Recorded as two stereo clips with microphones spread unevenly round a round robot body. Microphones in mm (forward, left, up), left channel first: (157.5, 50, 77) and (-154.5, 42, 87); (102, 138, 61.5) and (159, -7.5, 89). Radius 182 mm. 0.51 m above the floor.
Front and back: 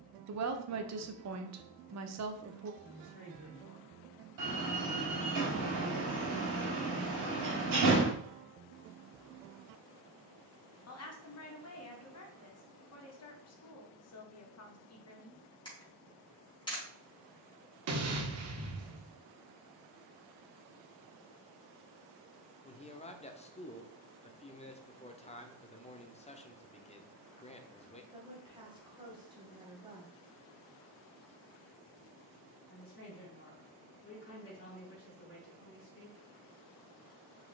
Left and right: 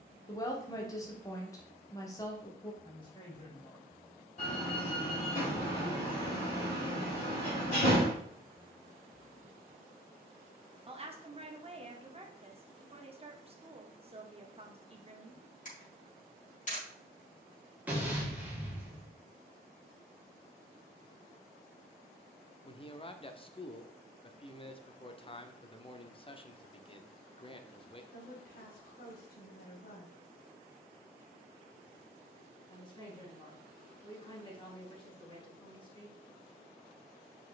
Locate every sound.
0.3 s a woman speaking: 165° left, 1.1 m
2.8 s a woman speaking: 55° left, 4 m
4.4 s a door slam: 165° left, 3.5 m
10.9 s a woman speaking: 15° right, 1.7 m
15.7 s a camera shutter: 75° left, 4 m
17.9 s an explosion: 155° right, 1.7 m
22.6 s a man speaking: 70° left, 1.1 m
28.1 s a woman speaking: 105° left, 2.5 m
32.7 s a woman speaking: 55° left, 3.5 m